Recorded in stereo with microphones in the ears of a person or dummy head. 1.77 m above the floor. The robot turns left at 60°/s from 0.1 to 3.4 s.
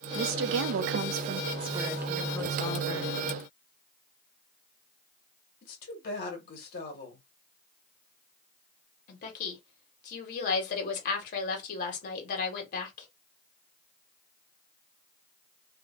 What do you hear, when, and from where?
0.1 s a woman speaking: 60° right, 0.5 m; by 3.1 s 120° left, 0.5 m
5.6 s a woman speaking: 55° left (ahead or behind), 1.7 m
9.1 s a woman speaking: 45° left (ahead or behind), 1.6 m